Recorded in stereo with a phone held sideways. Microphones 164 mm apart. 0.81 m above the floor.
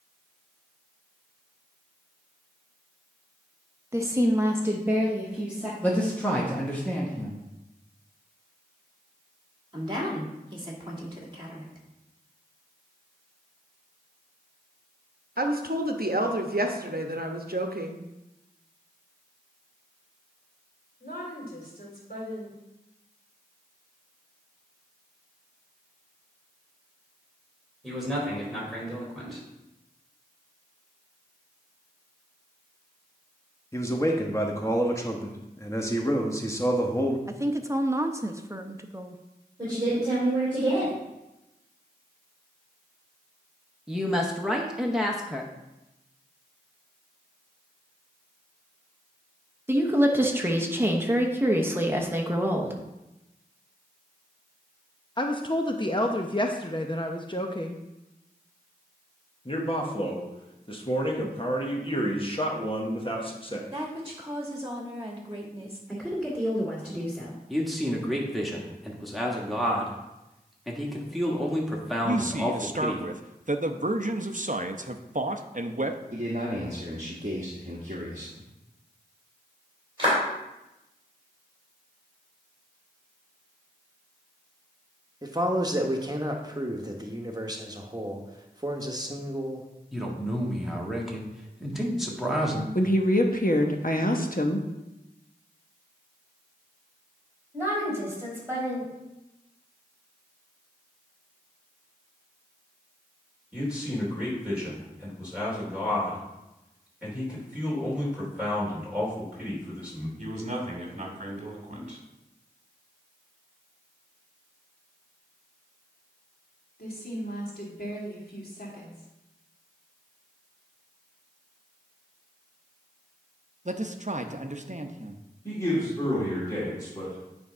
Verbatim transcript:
This scene lasted barely a few seconds. Let us try to understand him. "Come down," he said, pointing to the cataract. "I was told at the elders yesterday that I was joking." "Not in distance, but in..." He was nothing if not grandiloquent. He was awakened by the call of a trumpet, and as he rose, he saw the whole... I think it's all nonsense for him to go. But you didn't tell me where to get. You must write and ask her. The eucalyptus trees change very curiously as they grow old. I was told at the elders yesterday that I was joking. Near Buffalo, this morning a party of Eries shot one without success. That which causes honor and greatness. I couldn't get the older ones to do so. He had seen a great vision, and was as a god, and he can feel only profound we see to start pity. With that the virgins of science have fought and wept. He did not answer, and she gazed at him curiously. It follows that we cannot prove that the universe as a whole forms a single... You don't know me, I reckon. It ain't surprising. When he reappeared, I asked him... Not in distance, but in... You'd seen a great vision, and was as a god, and he could feel only profound and awful pity for this... He was nothing if not grandiloquent. This scene lasted barely a few seconds. Let us try to understand him. He gives earlier dates, but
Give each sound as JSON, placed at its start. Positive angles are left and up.
{"t": 3.9, "sound": "a woman speaking", "side_deg": -15, "distance_m": 0.9}
{"t": 5.8, "sound": "a man speaking", "side_deg": 10, "distance_m": 1.1}
{"t": 9.7, "sound": "a woman speaking", "side_deg": -30, "distance_m": 2.0}
{"t": 15.4, "sound": "a woman speaking", "side_deg": -65, "distance_m": 0.9}
{"t": 21.0, "sound": "a woman speaking", "side_deg": 70, "distance_m": 3.0}
{"t": 27.8, "sound": "a man speaking", "side_deg": 0, "distance_m": 4.0}
{"t": 33.7, "sound": "a man speaking", "side_deg": 20, "distance_m": 1.1}
{"t": 37.3, "sound": "a woman speaking", "side_deg": -15, "distance_m": 0.6}
{"t": 39.6, "sound": "a woman speaking", "side_deg": -25, "distance_m": 3.5}
{"t": 43.9, "sound": "a woman speaking", "side_deg": 0, "distance_m": 0.8}
{"t": 49.7, "sound": "a woman speaking", "side_deg": -15, "distance_m": 0.9}
{"t": 55.2, "sound": "a woman speaking", "side_deg": 30, "distance_m": 0.6}
{"t": 59.5, "sound": "a man speaking", "side_deg": 35, "distance_m": 1.2}
{"t": 63.7, "sound": "a woman speaking", "side_deg": -15, "distance_m": 1.1}
{"t": 65.9, "sound": "a woman speaking", "side_deg": 0, "distance_m": 2.0}
{"t": 67.5, "sound": "a man speaking", "side_deg": 0, "distance_m": 1.1}
{"t": 72.0, "sound": "a man speaking", "side_deg": -50, "distance_m": 0.6}
{"t": 76.1, "sound": "a man speaking", "side_deg": -50, "distance_m": 1.1}
{"t": 80.0, "sound": "a clap", "side_deg": -35, "distance_m": 3.0}
{"t": 85.2, "sound": "a man speaking", "side_deg": -25, "distance_m": 0.9}
{"t": 89.9, "sound": "a man speaking", "side_deg": 0, "distance_m": 1.5}
{"t": 92.8, "sound": "a woman speaking", "side_deg": 60, "distance_m": 0.9}
{"t": 97.5, "sound": "a woman speaking", "side_deg": -15, "distance_m": 4.0}
{"t": 103.5, "sound": "a man speaking", "side_deg": -10, "distance_m": 3.5}
{"t": 110.2, "sound": "a man speaking", "side_deg": -50, "distance_m": 2.0}
{"t": 116.8, "sound": "a woman speaking", "side_deg": 65, "distance_m": 2.5}
{"t": 123.7, "sound": "a man speaking", "side_deg": -45, "distance_m": 0.6}
{"t": 125.5, "sound": "a man speaking", "side_deg": 20, "distance_m": 2.0}